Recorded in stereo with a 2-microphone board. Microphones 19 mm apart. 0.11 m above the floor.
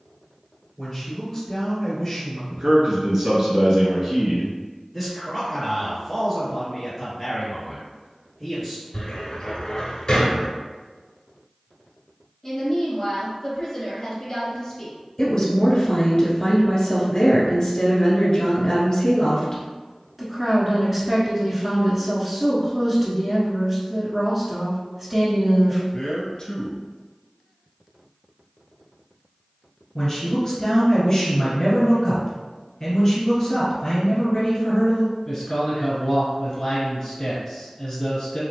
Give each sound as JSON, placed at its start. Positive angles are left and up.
{"t": 0.8, "sound": "a man speaking", "side_deg": 10, "distance_m": 1.6}
{"t": 2.5, "sound": "a man speaking", "side_deg": -30, "distance_m": 1.4}
{"t": 4.9, "sound": "a man speaking", "side_deg": 0, "distance_m": 1.9}
{"t": 8.9, "sound": "a cupboard door", "side_deg": 50, "distance_m": 1.0}
{"t": 12.4, "sound": "a woman speaking", "side_deg": 30, "distance_m": 1.6}
{"t": 15.2, "sound": "a woman speaking", "side_deg": 40, "distance_m": 1.3}
{"t": 20.2, "sound": "a woman speaking", "side_deg": -15, "distance_m": 1.3}
{"t": 25.9, "sound": "a man speaking", "side_deg": 40, "distance_m": 1.4}
{"t": 29.9, "sound": "a man speaking", "side_deg": 30, "distance_m": 1.8}
{"t": 35.3, "sound": "a man speaking", "side_deg": 30, "distance_m": 1.8}